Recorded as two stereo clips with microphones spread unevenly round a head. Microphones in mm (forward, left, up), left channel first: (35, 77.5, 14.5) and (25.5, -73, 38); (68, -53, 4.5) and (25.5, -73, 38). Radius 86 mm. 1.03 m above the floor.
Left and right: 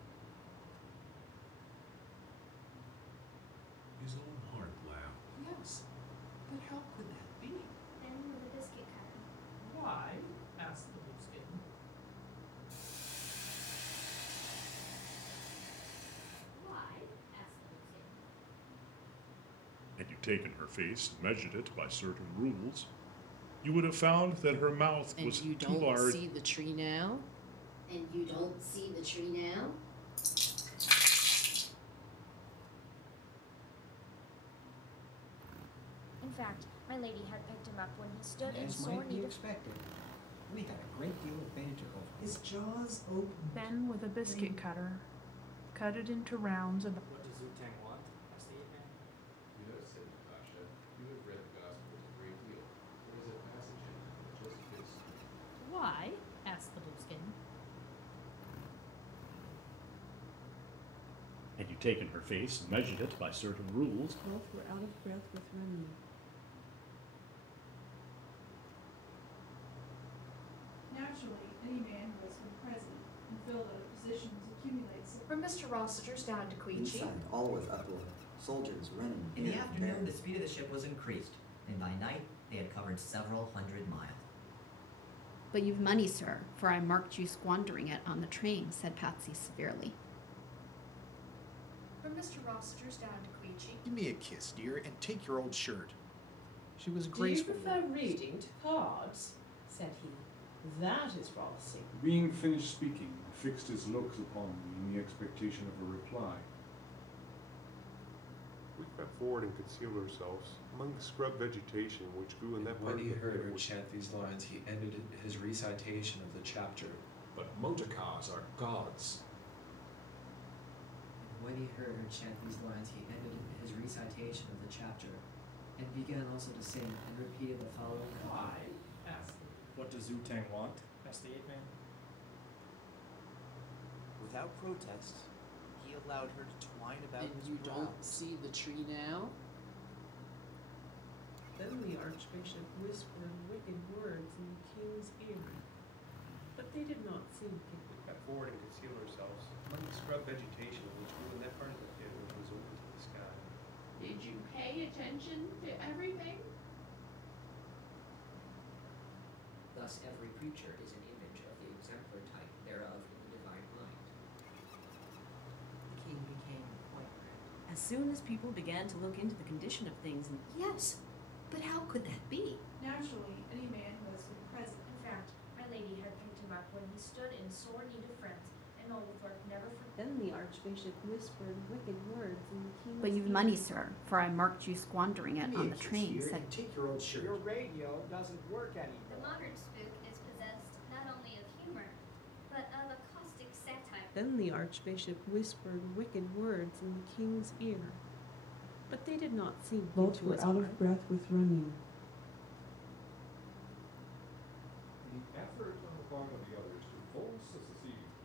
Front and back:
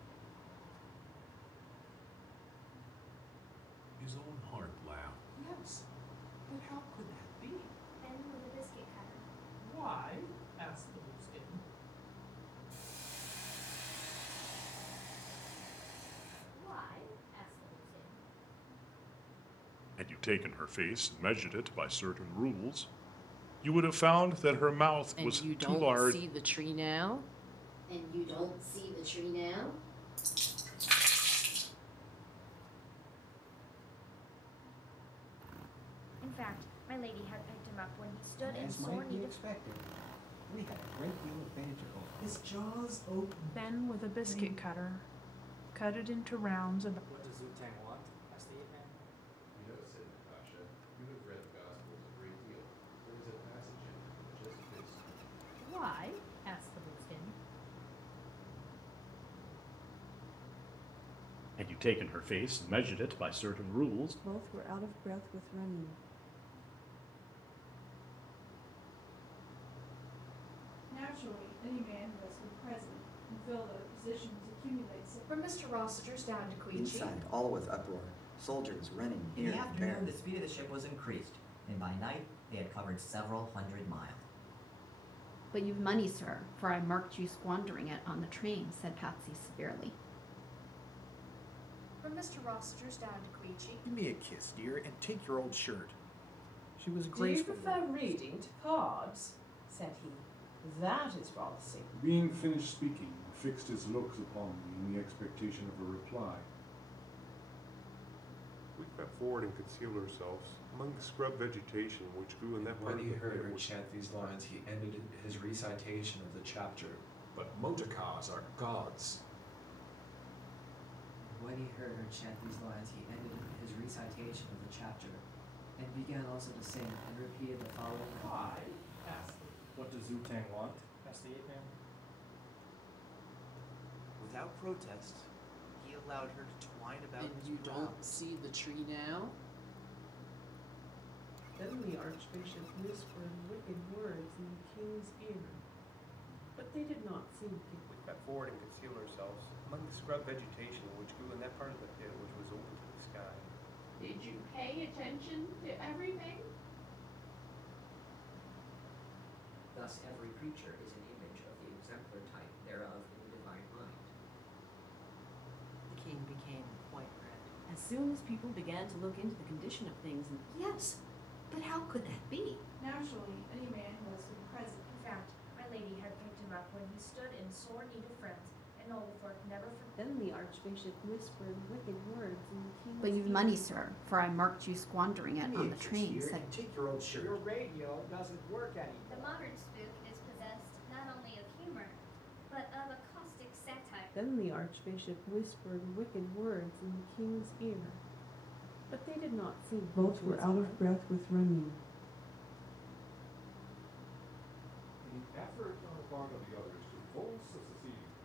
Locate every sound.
4.0 s a man speaking: 95° right, 1.7 m
5.3 s a woman speaking: 65° left, 3 m
8.0 s a woman speaking: 95° left, 4 m
9.6 s a woman speaking: 115° left, 4.5 m
12.7 s a hiss: 105° left, 4 m
16.5 s a woman speaking: 60° left, 4 m
20.0 s a man speaking: 60° right, 0.6 m
25.2 s a woman speaking: 65° right, 0.6 m
27.9 s a woman speaking: 75° left, 5.5 m
30.2 s a splash: 160° left, 1.0 m
36.2 s a woman speaking: 35° left, 0.8 m
38.4 s a man speaking: 145° left, 1.1 m
42.2 s a woman speaking: 85° left, 4.5 m
43.5 s a woman speaking: 5° right, 0.8 m
47.1 s a man speaking: 140° right, 1.4 m
49.5 s a man speaking: 105° left, 2.5 m
55.6 s a woman speaking: 115° left, 0.6 m
61.6 s a man speaking: 55° right, 0.6 m
64.2 s a woman speaking: 105° right, 0.6 m
70.9 s a woman speaking: 105° left, 4.5 m
75.3 s a woman speaking: 155° left, 1.9 m
76.7 s a man speaking: 35° right, 2 m
79.3 s a man speaking: 120° left, 4 m
85.5 s a woman speaking: 75° left, 0.6 m
92.0 s a woman speaking: 120° right, 1.8 m
93.8 s a man speaking: straight ahead, 0.7 m
97.1 s a woman speaking: 125° left, 3.5 m
101.9 s a man speaking: 145° left, 1.5 m
108.8 s a man speaking: 135° right, 0.8 m
112.6 s a man speaking: 65° left, 2.5 m
117.4 s a man speaking: 155° right, 1.4 m
121.2 s a man speaking: 100° left, 4.5 m
128.1 s a woman speaking: 120° left, 3 m
129.8 s a man speaking: 120° left, 1.0 m
134.2 s a man speaking: 70° left, 0.9 m
137.2 s a woman speaking: 160° right, 0.8 m
141.6 s a woman speaking: 100° left, 1.8 m
147.9 s a man speaking: 95° right, 1.6 m
154.0 s a woman speaking: 70° left, 5 m
159.7 s a man speaking: 55° left, 3 m
165.9 s a woman speaking: 70° right, 1.7 m
167.7 s a woman speaking: 105° left, 0.9 m
170.5 s a woman speaking: 85° left, 1.6 m
172.8 s a woman speaking: 120° left, 2.5 m
174.9 s a woman speaking: 90° left, 5 m
180.0 s a woman speaking: 10° left, 1.1 m
183.0 s a woman speaking: 170° right, 0.5 m
185.4 s a man speaking: 125° left, 3 m
187.2 s a man speaking: 15° left, 2 m
189.1 s a woman speaking: 75° left, 3.5 m
194.2 s a woman speaking: 75° left, 0.6 m
199.9 s a woman speaking: 30° left, 0.7 m
205.0 s a man speaking: 65° left, 3.5 m